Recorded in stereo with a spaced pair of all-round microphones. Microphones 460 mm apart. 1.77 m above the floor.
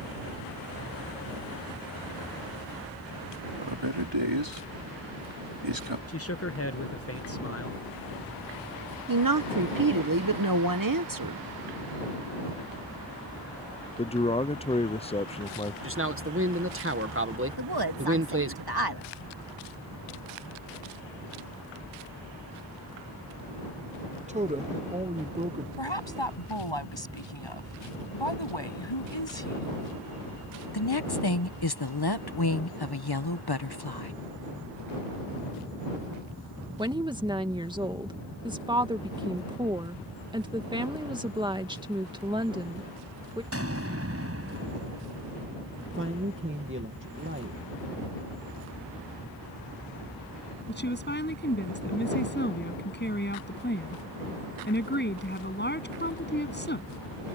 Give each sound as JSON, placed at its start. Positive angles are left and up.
{"t": 3.6, "sound": "a man speaking", "side_deg": -75}
{"t": 6.1, "sound": "a man speaking", "side_deg": 35}
{"t": 9.1, "sound": "a woman speaking", "side_deg": -50}
{"t": 14.0, "sound": "a man speaking", "side_deg": 15}
{"t": 15.8, "sound": "a man speaking", "side_deg": -30}
{"t": 17.6, "sound": "a woman speaking", "side_deg": -60}
{"t": 24.3, "sound": "a woman speaking", "side_deg": -15}
{"t": 25.8, "sound": "a woman speaking", "side_deg": 85}
{"t": 30.7, "sound": "a woman speaking", "side_deg": 60}
{"t": 36.8, "sound": "a woman speaking", "side_deg": -10}
{"t": 43.5, "sound": "an explosion", "side_deg": -30}
{"t": 46.0, "sound": "a woman speaking", "side_deg": -25}
{"t": 50.7, "sound": "a woman speaking", "side_deg": 25}